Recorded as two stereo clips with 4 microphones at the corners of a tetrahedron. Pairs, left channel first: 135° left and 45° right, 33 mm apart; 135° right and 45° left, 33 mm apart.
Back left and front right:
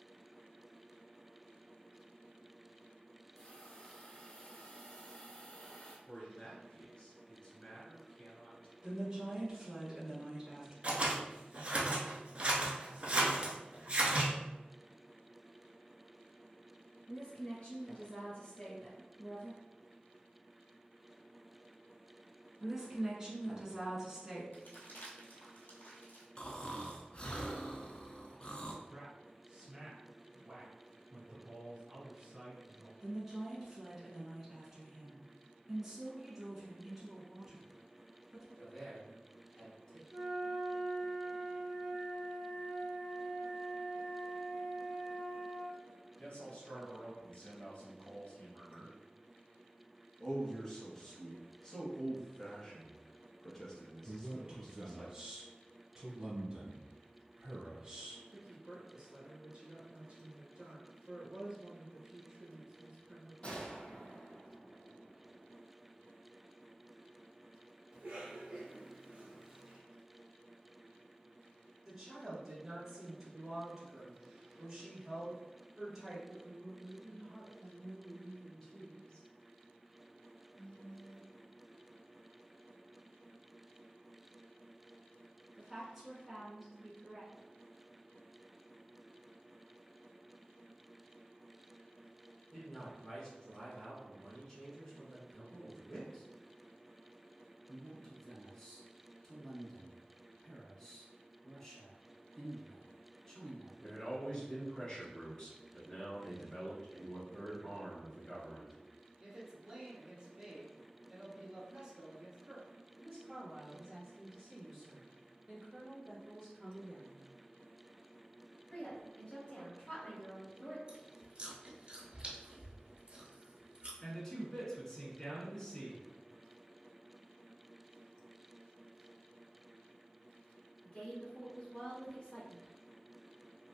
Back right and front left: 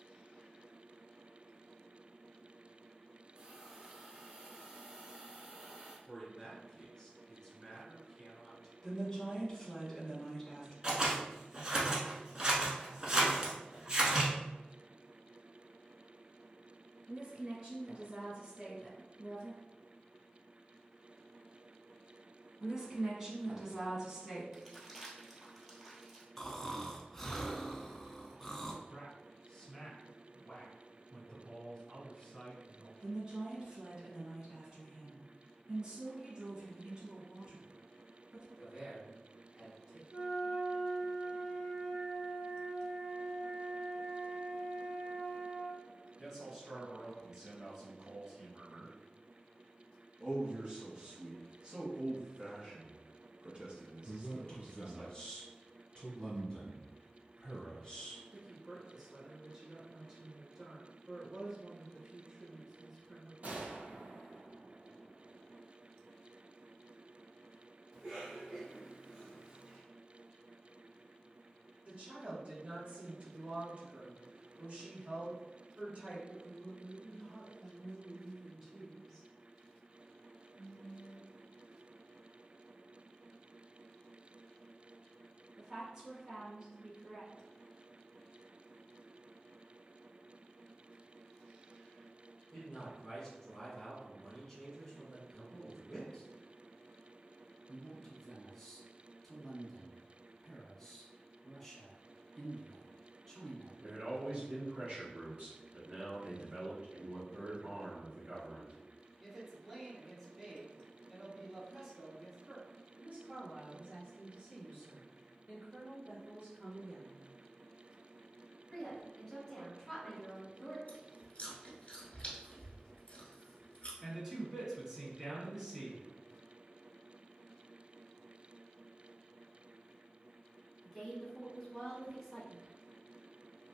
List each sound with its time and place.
3.4 s a hiss: 90° left, 1.1 m
6.1 s a man speaking: 160° left, 1.6 m
8.8 s a woman speaking: 100° right, 1.1 m
10.8 s scissors: 15° right, 0.9 m
17.1 s a woman speaking: 95° left, 1.9 m
22.6 s a woman speaking: 10° right, 1.1 m
24.5 s crumpling: 125° left, 1.2 m
26.4 s snoring: 150° left, 0.6 m
28.8 s a man speaking: 95° right, 1.7 m
33.0 s a woman speaking: 25° left, 1.1 m
38.6 s a man speaking: 90° left, 1.6 m
40.1 s a flute: 35° left, 1.8 m
46.2 s a man speaking: 115° left, 1.7 m
50.2 s a man speaking: 65° left, 1.4 m
54.0 s a man speaking: 90° right, 1.9 m
58.3 s a woman speaking: 20° right, 1.8 m
63.4 s a gunshot: 80° left, 0.7 m
67.9 s a cough: 20° right, 1.8 m
71.8 s a woman speaking: 25° left, 1.6 m
76.3 s a woman speaking: 135° left, 1.4 m
80.6 s a phone buzzing: 105° left, 1.3 m
85.6 s a woman speaking: 10° left, 1.4 m
92.5 s a man speaking: 170° left, 1.7 m
97.7 s a man speaking: 170° left, 1.0 m
103.8 s a man speaking: 75° left, 1.7 m
109.2 s a woman speaking: 40° right, 1.2 m
113.0 s a woman speaking: 40° left, 1.8 m
118.7 s a woman speaking: 160° left, 1.5 m
120.9 s chewing: 95° right, 1.0 m
124.0 s a man speaking: 90° left, 1.1 m
130.8 s a woman speaking: 130° left, 1.5 m